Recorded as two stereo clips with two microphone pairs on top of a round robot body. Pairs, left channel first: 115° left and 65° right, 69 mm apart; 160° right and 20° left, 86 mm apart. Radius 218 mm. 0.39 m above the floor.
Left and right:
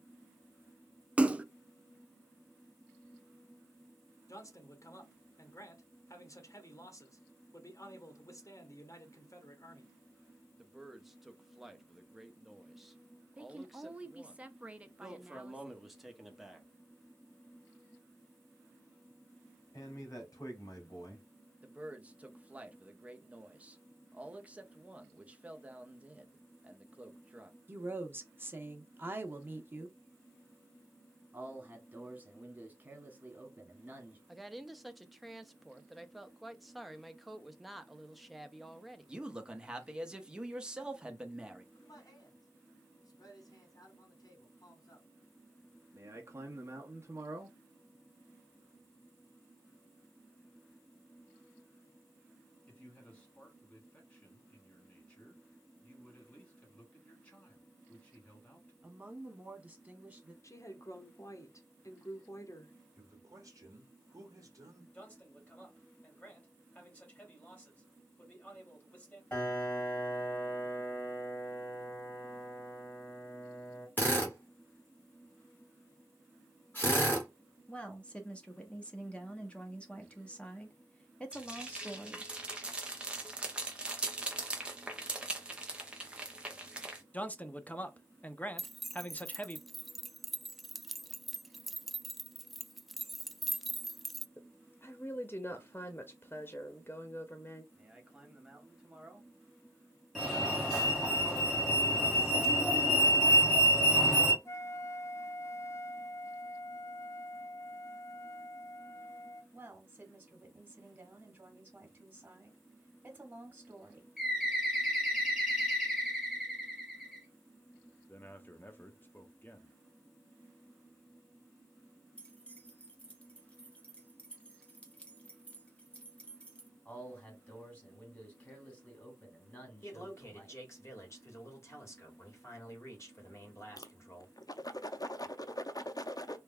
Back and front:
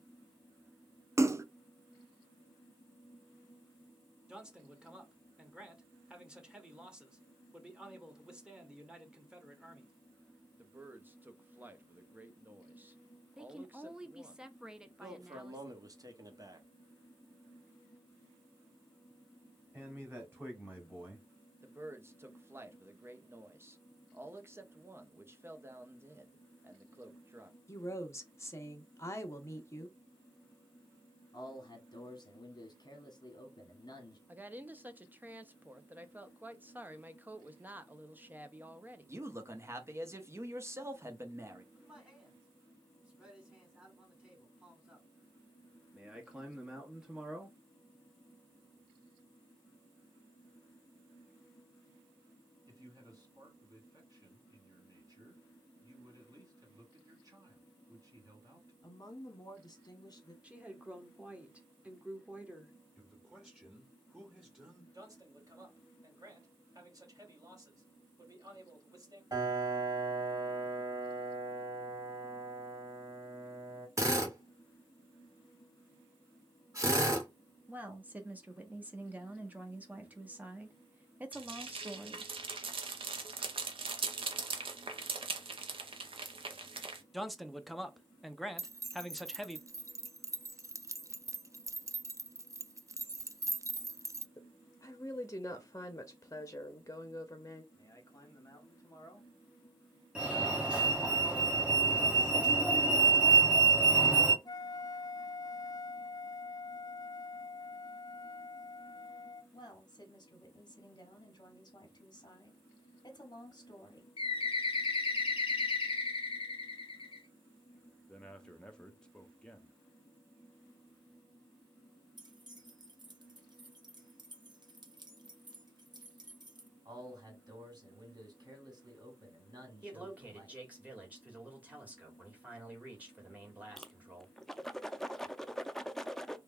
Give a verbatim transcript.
Johnston would come up, and Grant, having such heavy losses, would be unable to withstand the United Confederate Army. The birds took flight with a great noise. They All can only be one. separated by Philip analysis. For a moment was taken aback. Hand me that twig, my boy. The birds took flight with a great noise, all except one, which fell down dead, and the cloak dropped. He rose, saying, I will meet you. All had doors and windows carelessly open, and none... I got into such a transport that I felt quite sorry my coat was not a little shabby already. You look unhappy, as if you yourself had been married. My hands. He spread his hands out upon the table, palms up. May I climb the mountain tomorrow? If you had a spark of affection in your nature, you would at least have looked at your child, which he held out. Among the more distinguished, that she had grown white and grew whiter. If the question, who has done? Johnston would come up, and Grant, having such heavy losses, would be unable to withstand. Well, said Mister Whitney, sitting down and drawing his wife to his side, it's a long story. Johnston would come up, and Grant, having such heavy... I really do not find much pleasure in going over men. May I climb the mountain tomorrow? Well, said Mister Whitney, sitting down and drawing his wife to his side, it's a long story. Then after an effort, spoke again. All had doors and windows carelessly open, and none He had located Jake's village through the little telescope when he finally reached for the main blast control.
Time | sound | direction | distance
1.2 | a splash | straight ahead | 0.6 m
4.3 | a man speaking | 95° left | 1.3 m
10.6 | a man speaking | 20° left | 0.9 m
13.4 | a woman speaking | 20° right | 0.8 m
15.0 | a man speaking | 25° left | 1.2 m
19.7 | a man speaking | 85° left | 2 m
21.6 | a man speaking | 5° right | 0.9 m
27.7 | a woman speaking | 105° right | 1.0 m
31.3 | a man speaking | 125° right | 1.6 m
34.3 | a woman speaking | 25° left | 0.8 m
39.1 | a man speaking | 10° left | 1.1 m
41.7 | a man speaking | 100° left | 1.9 m
45.9 | a man speaking | 45° right | 1.3 m
52.7 | a man speaking | 50° left | 2.5 m
58.8 | a woman speaking | 125° right | 1.8 m
60.4 | a woman speaking | 90° left | 1.3 m
63.0 | a man speaking | 50° right | 1.6 m
64.9 | a man speaking | 50° left | 2.5 m
69.3 | a piano | 55° left | 2.5 m
74.0 | a drill | 60° left | 2 m
77.7 | a woman speaking | 55° left | 1.2 m
81.3 | frying | 10° left | 0.6 m
87.1 | a man speaking | 90° left | 0.8 m
88.6 | keys jangling | 25° left | 0.5 m
94.4 | a woman speaking | 150° left | 0.9 m
97.7 | a man speaking | 130° right | 1.6 m
100.2 | a fire alarm | 20° left | 1.9 m
104.5 | a flute | 155° left | 0.7 m
109.5 | a woman speaking | 125° right | 1.4 m
114.2 | a bird | 150° right | 0.7 m
118.1 | a man speaking | 115° left | 0.8 m
122.2 | keys jangling | 45° left | 1.1 m
126.8 | a man speaking | 50° left | 2.5 m
129.8 | a man speaking | 85° left | 2 m
133.8 | a whoosh | 110° left | 0.6 m